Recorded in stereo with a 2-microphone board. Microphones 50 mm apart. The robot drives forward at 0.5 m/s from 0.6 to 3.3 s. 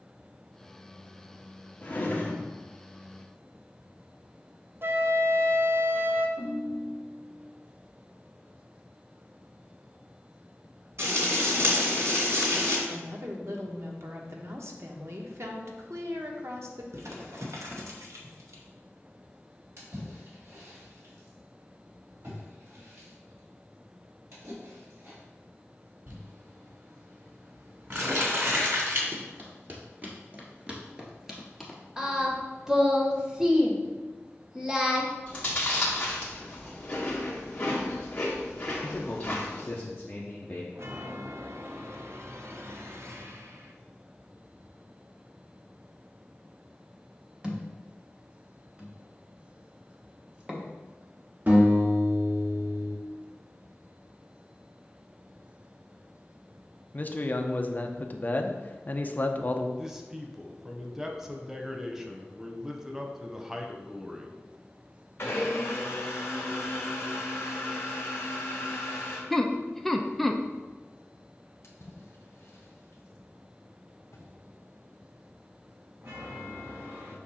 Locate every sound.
1.8 s a drawer: 35° left (ahead or behind), 1.0 m
4.8 s a flute: 50° right (ahead or behind), 0.5 m
6.4 s a ringtone: 60° left (ahead or behind), 1.4 m
11.0 s frying: 55° right (ahead or behind), 2 m
12.9 s a woman speaking: 60° right (ahead or behind), 1.0 m
16.9 s crumpling: 75° right (ahead or behind), 1.0 m
19.8 s a splash: 70° right (ahead or behind), 3 m
26.1 s crumpling: 50° right (ahead or behind), 2.0 m
29.1 s running footsteps: 45° right (ahead or behind), 1.8 m; by 31.8 s centre (ahead or behind), 1.9 m
32.0 s singing: 10° right (ahead or behind), 0.9 m
35.3 s chewing: 25° left (ahead or behind), 1.8 m
38.8 s a man speaking: 30° left (ahead or behind), 0.9 m
40.8 s a chime: 60° right (ahead or behind), 0.7 m
47.4 s a thud: 15° right (ahead or behind), 1.1 m
51.5 s a guitar: 40° right (ahead or behind), 2.5 m
56.9 s a man speaking: 35° left (ahead or behind), 0.6 m
59.8 s a man speaking: 10° right (ahead or behind), 0.8 m
65.2 s a blender: 50° left (ahead or behind), 2.5 m
69.3 s laughter: 5° left (ahead or behind), 0.6 m
71.6 s a splash: 55° left (ahead or behind), 1.5 m
76.0 s a chime: 60° right (ahead or behind), 2.5 m